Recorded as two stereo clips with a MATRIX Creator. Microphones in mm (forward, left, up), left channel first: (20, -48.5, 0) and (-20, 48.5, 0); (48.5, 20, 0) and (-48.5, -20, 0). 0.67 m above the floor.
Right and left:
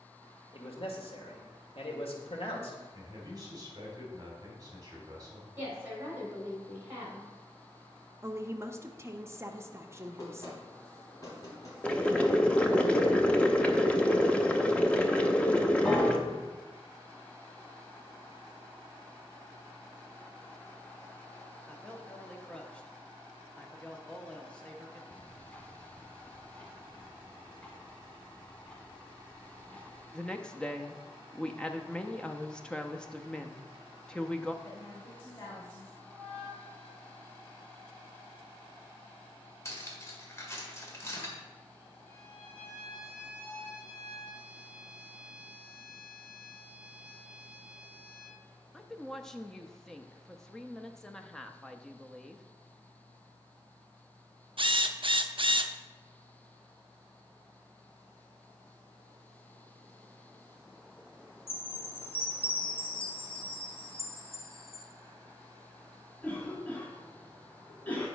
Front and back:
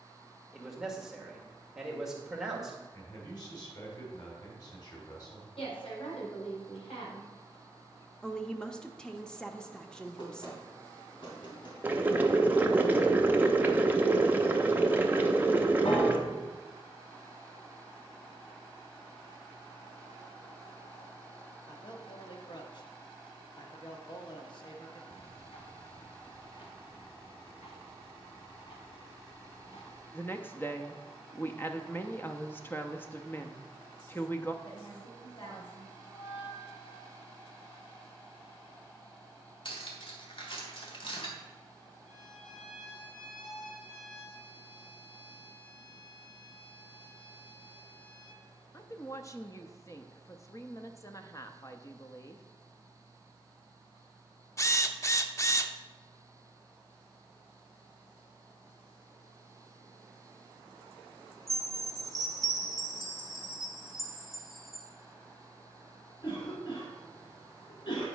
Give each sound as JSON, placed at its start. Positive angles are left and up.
{"t": 0.5, "sound": "a man speaking", "azimuth_deg": -75, "distance_m": 1.8}
{"t": 2.9, "sound": "a man speaking", "azimuth_deg": 65, "distance_m": 2.5}
{"t": 5.6, "sound": "a woman speaking", "azimuth_deg": 45, "distance_m": 4.5}
{"t": 8.2, "sound": "a woman speaking", "azimuth_deg": 95, "distance_m": 0.7}
{"t": 10.2, "sound": "knocking", "azimuth_deg": -15, "distance_m": 3.0}
{"t": 11.8, "sound": "boiling", "azimuth_deg": -125, "distance_m": 0.7}
{"t": 15.8, "sound": "a piano", "azimuth_deg": 15, "distance_m": 2.0}
{"t": 21.7, "sound": "a man speaking", "azimuth_deg": 10, "distance_m": 1.1}
{"t": 25.1, "sound": "ticking", "azimuth_deg": 10, "distance_m": 1.6}
{"t": 30.1, "sound": "a woman speaking", "azimuth_deg": -5, "distance_m": 0.6}
{"t": 34.6, "sound": "a woman speaking", "azimuth_deg": -15, "distance_m": 4.0}
{"t": 36.0, "sound": "a squeak", "azimuth_deg": 25, "distance_m": 3.0}
{"t": 39.6, "sound": "cutlery clinking", "azimuth_deg": -10, "distance_m": 1.6}
{"t": 42.0, "sound": "a violin", "azimuth_deg": 45, "distance_m": 4.0}
{"t": 48.7, "sound": "a woman speaking", "azimuth_deg": 10, "distance_m": 0.6}
{"t": 54.6, "sound": "a drill", "azimuth_deg": 80, "distance_m": 0.5}
{"t": 61.5, "sound": "a chime", "azimuth_deg": -70, "distance_m": 1.4}
{"t": 66.2, "sound": "a cough", "azimuth_deg": 0, "distance_m": 1.5}